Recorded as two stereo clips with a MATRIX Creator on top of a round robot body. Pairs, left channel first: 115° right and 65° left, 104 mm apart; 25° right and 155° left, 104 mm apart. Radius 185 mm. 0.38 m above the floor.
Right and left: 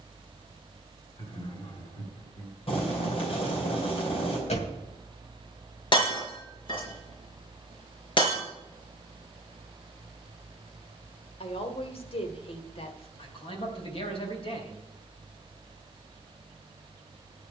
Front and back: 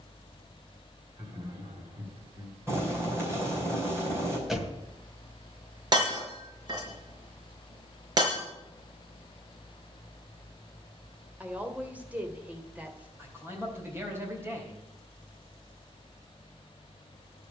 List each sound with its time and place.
1.1 s laughter: 150° right, 3.5 m; by 2.6 s 170° right, 2.5 m
2.7 s boiling: 135° right, 4.5 m
4.5 s a door slam: 115° right, 2 m
5.9 s breaking glass: 150° right, 4.5 m
11.4 s a woman speaking: 125° right, 1.9 m
13.2 s a man speaking: 135° right, 4 m